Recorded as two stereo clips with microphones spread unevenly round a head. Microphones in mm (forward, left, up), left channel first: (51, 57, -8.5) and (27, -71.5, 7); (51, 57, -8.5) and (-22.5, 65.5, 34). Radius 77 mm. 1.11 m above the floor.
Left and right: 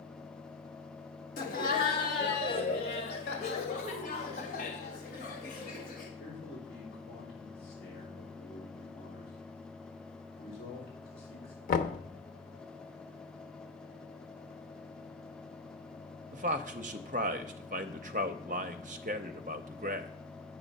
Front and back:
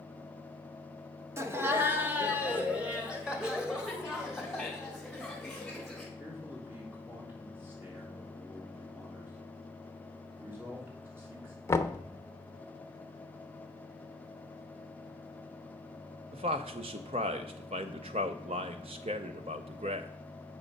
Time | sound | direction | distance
1.4 | laughter | 110° left | 1.5 m
6.2 | a man speaking | 110° left | 3 m
11.7 | knocking | 60° left | 0.7 m
16.3 | a man speaking | 145° right | 0.6 m